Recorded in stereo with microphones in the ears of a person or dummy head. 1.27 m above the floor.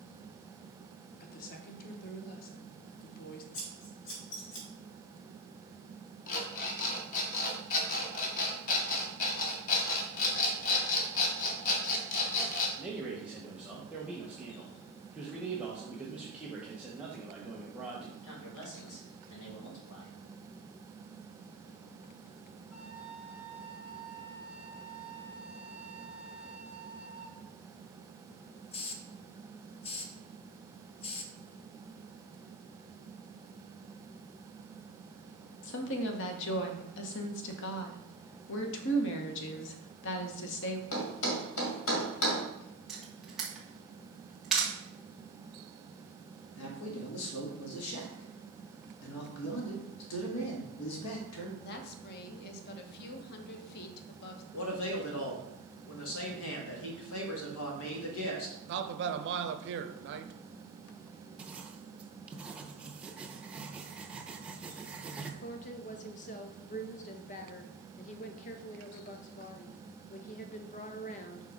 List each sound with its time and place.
1.2 s a woman speaking: 50° left (ahead or behind), 1.1 m
3.5 s scissors: 70° left (ahead or behind), 3.5 m
6.3 s an alarm clock: 45° left (ahead or behind), 1.1 m
12.8 s a man speaking: 5° right (ahead or behind), 0.8 m
18.2 s a man speaking: 75° left (ahead or behind), 2.0 m
22.7 s a flute: 70° left (ahead or behind), 1.4 m
28.7 s a hiss: 30° left (ahead or behind), 0.6 m
35.6 s a woman speaking: 65° left (ahead or behind), 0.9 m
40.9 s a thud: 60° left (ahead or behind), 1.8 m
42.9 s a camera shutter: centre (ahead or behind), 1.2 m
46.5 s a man speaking: 85° left, 1.9 m
51.6 s a woman speaking: 55° left (ahead or behind), 0.9 m
54.5 s a man speaking: 75° left (ahead or behind), 1.6 m
58.7 s a man speaking: 55° right (ahead or behind), 0.7 m
61.4 s writing: 5° right (ahead or behind), 0.5 m
65.4 s a woman speaking: 40° left (ahead or behind), 0.6 m